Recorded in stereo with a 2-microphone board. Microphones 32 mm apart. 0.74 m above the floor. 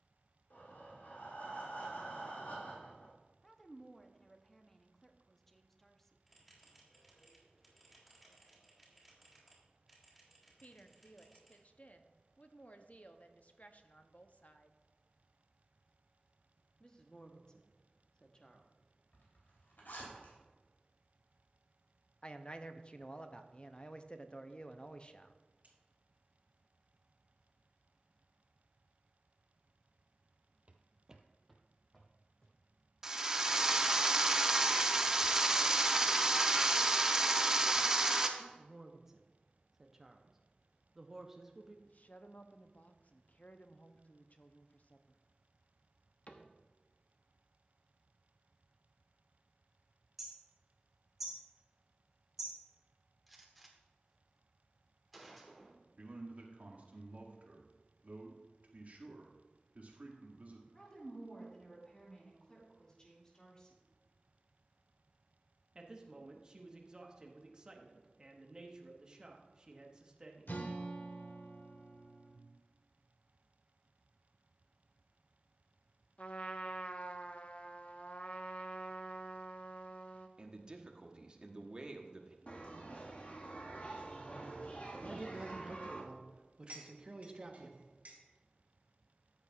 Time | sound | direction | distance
0.5 | breathing | 70° left (ahead or behind) | 2.5 m
3.4 | a woman speaking | 10° left (ahead or behind) | 0.8 m
6.3 | a bell | centre (ahead or behind) | 3.5 m
10.6 | a woman speaking | 50° left (ahead or behind) | 0.7 m
16.8 | a woman speaking | 25° left (ahead or behind) | 1.0 m
19.1 | a zipper | 75° left (ahead or behind) | 3.5 m
22.2 | a man speaking | 35° left (ahead or behind) | 0.5 m
25.6 | scissors | 55° right (ahead or behind) | 4 m
30.7 | footsteps | 45° right (ahead or behind) | 1.0 m
33.0 | a drill | 20° right (ahead or behind) | 0.8 m
38.4 | a woman speaking | 15° right (ahead or behind) | 0.7 m
41.9 | a woman speaking | 55° left (ahead or behind) | 0.6 m
46.3 | a cupboard door | 55° left (ahead or behind) | 0.8 m
50.2 | hammering | 5° right (ahead or behind) | 3 m
53.3 | a gunshot | centre (ahead or behind) | 1.4 m
56.0 | a man speaking | 50° right (ahead or behind) | 1.7 m
60.7 | a woman speaking | 25° left (ahead or behind) | 2.5 m
65.8 | a man speaking | 25° right (ahead or behind) | 1.1 m
70.5 | a guitar | 75° left (ahead or behind) | 1.1 m
76.2 | a trumpet | 40° left (ahead or behind) | 0.6 m
80.4 | a man speaking | 30° right (ahead or behind) | 1.1 m
82.5 | a bell | 45° left (ahead or behind) | 1.5 m
85.0 | a man speaking | 35° right (ahead or behind) | 1.0 m
86.7 | cutlery clinking | 50° right (ahead or behind) | 1.8 m